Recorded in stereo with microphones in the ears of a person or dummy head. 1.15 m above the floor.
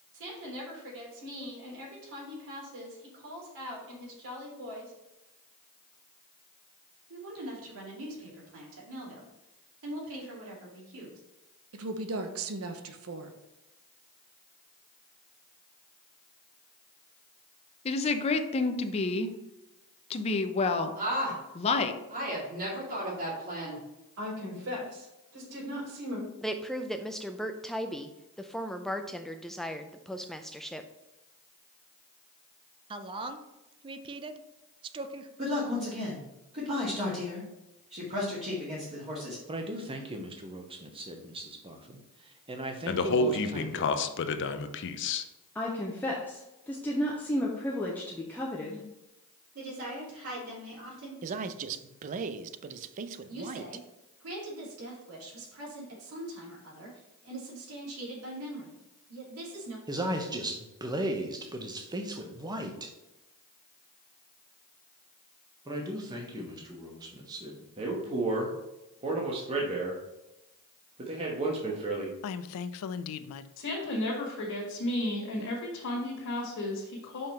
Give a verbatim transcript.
Santa never forgets me, and every time he passes, he calls out in his jolly voice, "We want enough to run a newspaper plant at Millville, and we'll pay for whatever we use." It will be dark soon after four. It is a great thing to be, to be, well, ah, like. I have never thought of that plan. I confess, this did not seem a... But it proved that Mister Bert Tybee, the former bartender, desired the postmastership. How long? He repeated, stroking her... Good luck once again. Goodbye, Startear. She pressed her cheek against the horse's... But I do thank you, Mister Rokesmith, said Missus Boffin. And I thank And the whole evening cost but a dime apiece. I confess, this did not seem a privilege to be coveted. The desire to hide them may often... His eyes just blazed, but his face went you white. Say, granted this death wish was present at some time or other, and is substantiated by memory. Yet this is no... His eyes just blazed, but his face went white. But I do thank you, Mister Rokesmith said. They were poor, Fordham was threadbare, but they had once been fairly... I am thankful indeed, my... Santa never forgets me, and every time he passes, he calls...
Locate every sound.
0.1 s a woman speaking: 70° right (ahead or behind), 3.5 m
7.1 s a woman speaking: 80° right, 2.5 m
11.7 s a woman speaking: 70° right (ahead or behind), 0.9 m
17.9 s a woman speaking: 30° left (ahead or behind), 0.8 m
20.9 s a woman speaking: 55° right (ahead or behind), 2.5 m
24.2 s a woman speaking: 75° right (ahead or behind), 4 m
26.4 s a woman speaking: centre (ahead or behind), 0.5 m
32.9 s a woman speaking: 30° right (ahead or behind), 0.7 m
35.4 s a man speaking: 35° right (ahead or behind), 2.0 m
39.5 s a man speaking: 25° right (ahead or behind), 0.9 m
42.9 s a man speaking: 55° left (ahead or behind), 0.7 m
45.5 s a woman speaking: 5° left (ahead or behind), 0.9 m
49.5 s a woman speaking: 60° right (ahead or behind), 4 m
51.2 s a man speaking: 45° right (ahead or behind), 0.6 m
53.3 s a woman speaking: 80° right, 3 m
59.9 s a man speaking: 20° right (ahead or behind), 0.9 m
65.7 s a man speaking: 25° right (ahead or behind), 1.5 m
67.8 s a man speaking: 35° right (ahead or behind), 1.3 m
72.2 s a woman speaking: 75° left (ahead or behind), 0.5 m
73.6 s a woman speaking: 55° left (ahead or behind), 1.9 m